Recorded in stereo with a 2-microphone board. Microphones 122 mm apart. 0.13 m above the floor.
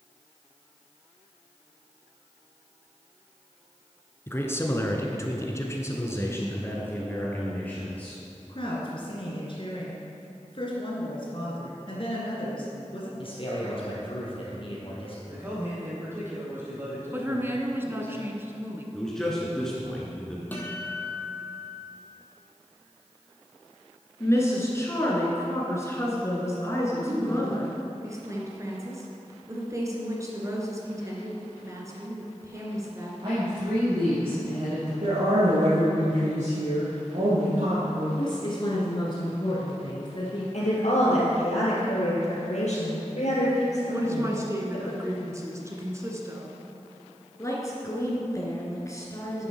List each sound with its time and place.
4.3 s a man speaking: 20° left (ahead or behind), 1.4 m; by 8.2 s 10° left (ahead or behind), 2.5 m
8.5 s a woman speaking: 45° left (ahead or behind), 1.8 m
13.2 s a man speaking: 45° left (ahead or behind), 3.5 m
15.3 s a man speaking: 20° right (ahead or behind), 4 m
17.1 s a woman speaking: 20° right (ahead or behind), 1.1 m
18.9 s a man speaking: 5° left (ahead or behind), 1.5 m
20.5 s a guitar: 15° left (ahead or behind), 2.0 m
24.2 s a woman speaking: 20° left (ahead or behind), 1.8 m
27.0 s a woman speaking: 25° right (ahead or behind), 1.9 m
33.2 s a woman speaking: 40° right (ahead or behind), 4 m
35.0 s a woman speaking: 70° right (ahead or behind), 3.5 m
38.2 s a woman speaking: 40° left (ahead or behind), 1.5 m
40.5 s a woman speaking: 65° left (ahead or behind), 3.5 m
43.9 s a woman speaking: 25° right (ahead or behind), 1.2 m
47.4 s a woman speaking: 25° left (ahead or behind), 2 m